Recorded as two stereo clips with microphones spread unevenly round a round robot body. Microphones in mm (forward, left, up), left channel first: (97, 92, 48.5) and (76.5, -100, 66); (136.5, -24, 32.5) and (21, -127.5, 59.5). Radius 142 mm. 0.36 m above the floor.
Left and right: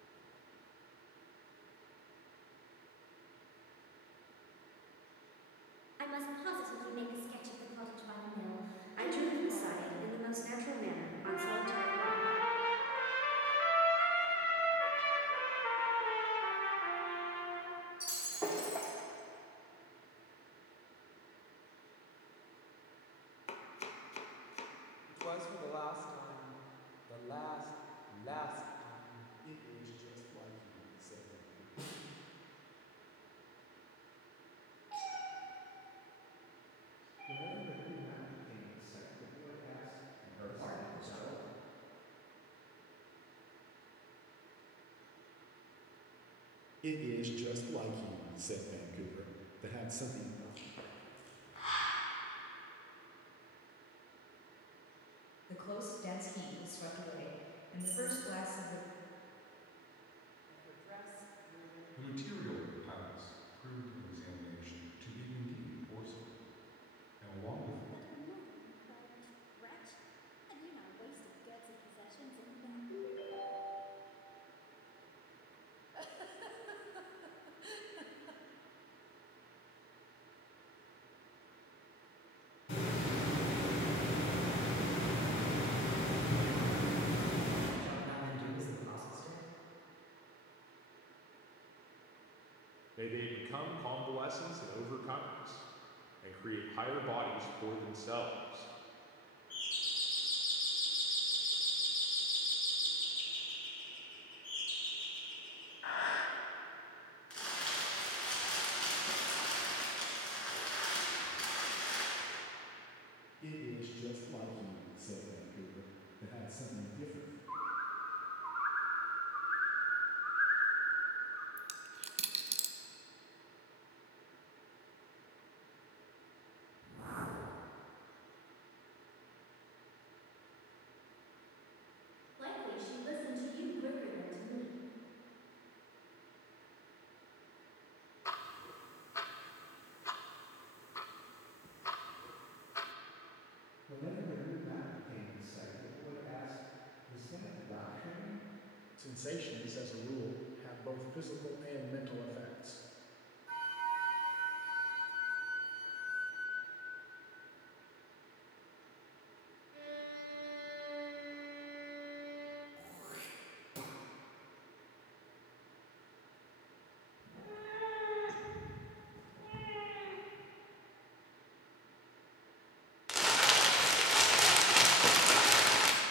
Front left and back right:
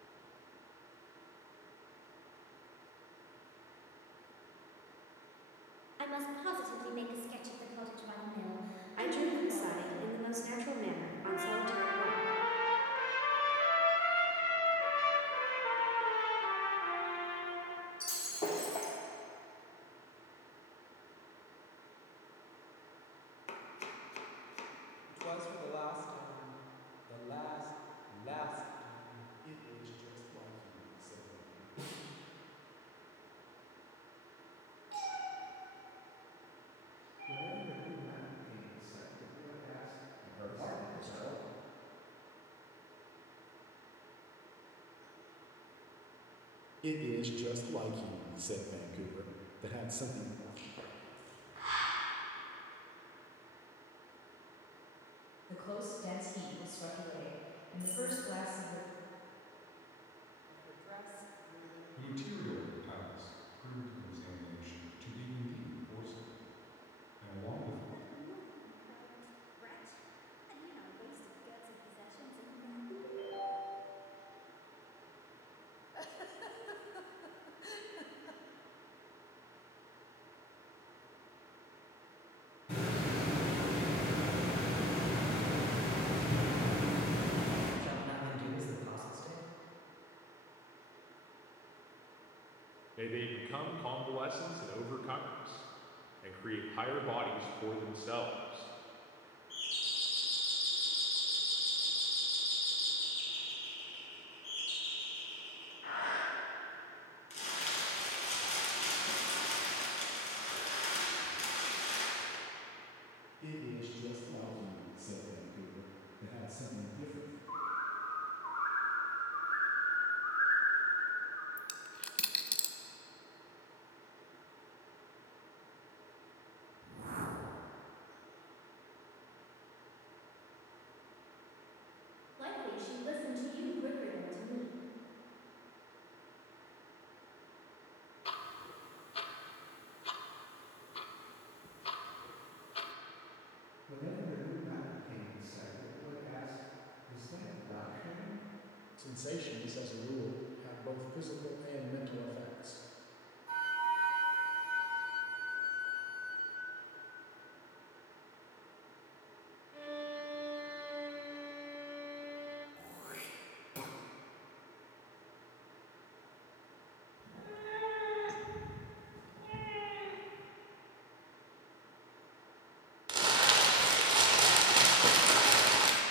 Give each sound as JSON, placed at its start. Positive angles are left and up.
{"t": 6.0, "sound": "a woman speaking", "azimuth_deg": -90, "distance_m": 1.0}
{"t": 9.0, "sound": "a woman speaking", "azimuth_deg": -105, "distance_m": 1.3}
{"t": 11.2, "sound": "a trumpet", "azimuth_deg": 15, "distance_m": 1.7}
{"t": 18.0, "sound": "breaking glass", "azimuth_deg": -15, "distance_m": 3.5}
{"t": 23.5, "sound": "chopping", "azimuth_deg": 40, "distance_m": 0.7}
{"t": 25.1, "sound": "a woman speaking", "azimuth_deg": 20, "distance_m": 1.5}
{"t": 29.4, "sound": "a man speaking", "azimuth_deg": 100, "distance_m": 1.4}
{"t": 31.8, "sound": "a snare drum", "azimuth_deg": 160, "distance_m": 2.0}
{"t": 34.9, "sound": "a cat meowing", "azimuth_deg": 180, "distance_m": 1.4}
{"t": 37.3, "sound": "a man speaking", "azimuth_deg": 150, "distance_m": 3.0}
{"t": 40.2, "sound": "a man speaking", "azimuth_deg": -95, "distance_m": 2.5}
{"t": 46.8, "sound": "a man speaking", "azimuth_deg": -90, "distance_m": 1.0}
{"t": 50.4, "sound": "a pop", "azimuth_deg": 150, "distance_m": 1.1}
{"t": 55.5, "sound": "a woman speaking", "azimuth_deg": 90, "distance_m": 1.7}
{"t": 57.8, "sound": "keys jangling", "azimuth_deg": -45, "distance_m": 1.3}
{"t": 60.5, "sound": "a woman speaking", "azimuth_deg": -90, "distance_m": 1.6}
{"t": 62.0, "sound": "a man speaking", "azimuth_deg": 0, "distance_m": 3.0}
{"t": 67.9, "sound": "a woman speaking", "azimuth_deg": 70, "distance_m": 1.0}
{"t": 72.9, "sound": "a ringtone", "azimuth_deg": 90, "distance_m": 2.0}
{"t": 75.9, "sound": "a giggle", "azimuth_deg": -25, "distance_m": 0.9}
{"t": 82.7, "sound": "a hiss", "azimuth_deg": 100, "distance_m": 3.5}
{"t": 87.8, "sound": "a man speaking", "azimuth_deg": -115, "distance_m": 2.0}
{"t": 93.0, "sound": "a man speaking", "azimuth_deg": -40, "distance_m": 0.8}
{"t": 99.5, "sound": "a doorbell", "azimuth_deg": 55, "distance_m": 2.5}
{"t": 105.8, "sound": "breathing", "azimuth_deg": 80, "distance_m": 0.7}
{"t": 107.3, "sound": "crumpling", "azimuth_deg": 0, "distance_m": 2.5}
{"t": 113.4, "sound": "a man speaking", "azimuth_deg": 165, "distance_m": 2.0}
{"t": 117.5, "sound": "a bird", "azimuth_deg": -10, "distance_m": 1.8}
{"t": 121.6, "sound": "a dropped coin", "azimuth_deg": -35, "distance_m": 0.6}
{"t": 126.8, "sound": "a whoosh", "azimuth_deg": -125, "distance_m": 0.7}
{"t": 132.4, "sound": "a woman speaking", "azimuth_deg": -90, "distance_m": 1.9}
{"t": 138.2, "sound": "ticking", "azimuth_deg": 15, "distance_m": 0.5}
{"t": 143.9, "sound": "a man speaking", "azimuth_deg": -155, "distance_m": 2.5}
{"t": 149.0, "sound": "a man speaking", "azimuth_deg": 5, "distance_m": 1.3}
{"t": 153.5, "sound": "a flute", "azimuth_deg": -85, "distance_m": 3.0}
{"t": 159.7, "sound": "a violin", "azimuth_deg": -55, "distance_m": 0.7}
{"t": 162.8, "sound": "throat clearing", "azimuth_deg": -35, "distance_m": 1.6}
{"t": 167.2, "sound": "a cat meowing", "azimuth_deg": -125, "distance_m": 0.8}
{"t": 173.1, "sound": "crumpling", "azimuth_deg": 165, "distance_m": 0.5}